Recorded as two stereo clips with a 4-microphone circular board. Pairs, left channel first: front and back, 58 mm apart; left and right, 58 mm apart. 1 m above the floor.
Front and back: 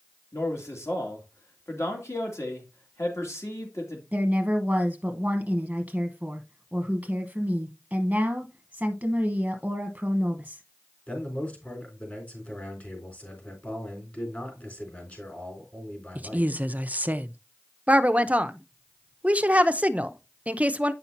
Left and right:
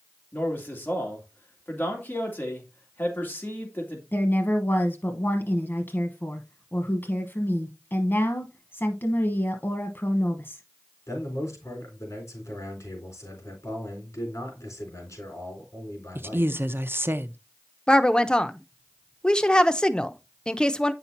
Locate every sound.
0.3 s a man speaking: 35° left, 2 m
4.1 s a woman speaking: 125° left, 0.9 m
11.1 s a man speaking: 60° left, 4 m
16.1 s a woman speaking: 125° right, 0.5 m
17.9 s a woman speaking: 145° left, 0.6 m